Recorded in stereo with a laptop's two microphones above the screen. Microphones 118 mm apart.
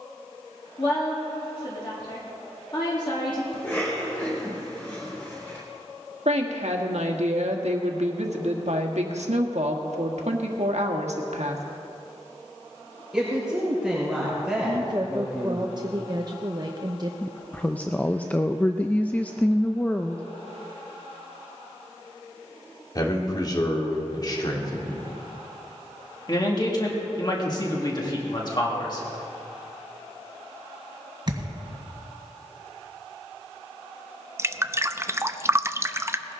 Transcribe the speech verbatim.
Well, said the doctor, I'm sorry to... Frank had an idea they would be visited by a big snowfall before twenty-four hours had passed. If it's anything like that... Deborah crawled to the edge of the lake and didn't propose it all as though it were the easiest thing in the world. Heaven preserve and strengthen you. In an engagement, you might conceivably defeat one's followers.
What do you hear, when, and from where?
0.8 s a woman speaking: 40° left (ahead or behind), 2 m
3.5 s a cough: 15° left (ahead or behind), 4 m
6.2 s a woman speaking: 70° right (ahead or behind), 1.6 m
13.1 s a woman speaking: 5° right (ahead or behind), 5 m
14.6 s a woman speaking: 35° right (ahead or behind), 0.9 m
17.2 s a woman speaking: 15° left (ahead or behind), 0.5 m
22.9 s a man speaking: 35° left (ahead or behind), 3 m
26.3 s a man speaking: 35° left (ahead or behind), 1.9 m
31.3 s a thud: 40° right (ahead or behind), 1.8 m
34.4 s dripping: 25° right (ahead or behind), 0.5 m